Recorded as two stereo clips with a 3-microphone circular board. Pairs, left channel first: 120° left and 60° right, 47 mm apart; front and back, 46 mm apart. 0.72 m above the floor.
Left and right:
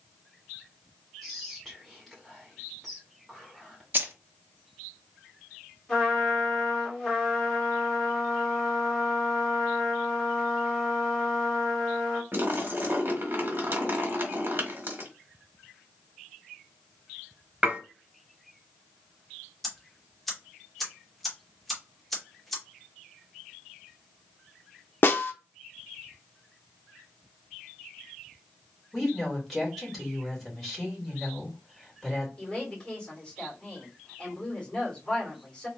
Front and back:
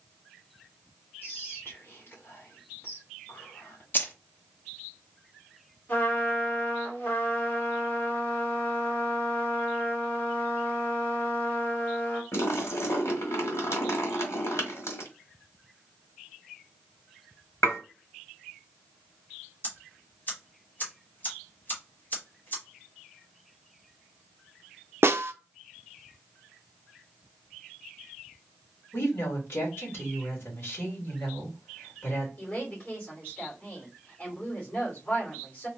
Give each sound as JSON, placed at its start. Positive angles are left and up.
{"t": 1.2, "sound": "whispering", "azimuth_deg": 35, "distance_m": 2.5}
{"t": 3.9, "sound": "keys jangling", "azimuth_deg": -30, "distance_m": 0.8}
{"t": 5.9, "sound": "a trumpet", "azimuth_deg": 45, "distance_m": 2.0}
{"t": 12.3, "sound": "a splash", "azimuth_deg": -15, "distance_m": 1.4}
{"t": 17.6, "sound": "dishes clattering", "azimuth_deg": 10, "distance_m": 3.0}
{"t": 19.6, "sound": "ticking", "azimuth_deg": 35, "distance_m": 1.4}
{"t": 25.0, "sound": "a snare drum", "azimuth_deg": 155, "distance_m": 0.6}
{"t": 28.9, "sound": "a woman speaking", "azimuth_deg": 35, "distance_m": 2.5}
{"t": 32.4, "sound": "a woman speaking", "azimuth_deg": 55, "distance_m": 3.0}